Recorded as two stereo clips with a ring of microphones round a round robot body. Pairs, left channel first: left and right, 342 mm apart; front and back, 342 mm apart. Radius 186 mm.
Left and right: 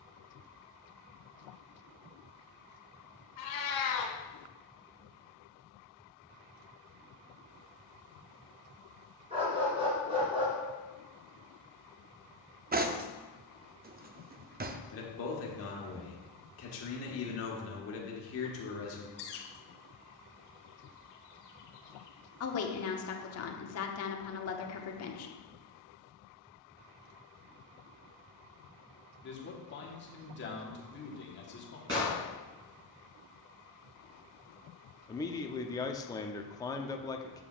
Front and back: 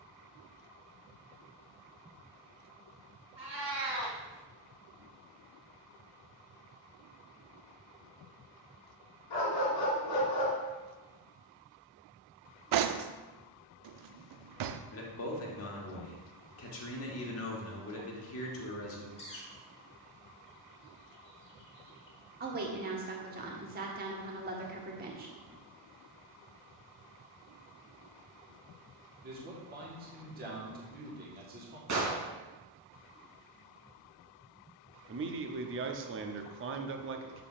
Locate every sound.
3.4 s a cat meowing: 105° left, 2 m
9.3 s a dog barking: 15° right, 2.5 m
12.7 s cutlery clinking: 155° right, 0.5 m
14.9 s a man speaking: 45° left, 1.2 m
19.2 s a bird: 75° left, 1.0 m
22.4 s a woman speaking: 120° left, 1.1 m
29.2 s a man speaking: 130° left, 1.6 m
31.9 s an explosion: 140° right, 3.5 m
35.1 s a man speaking: 165° left, 0.7 m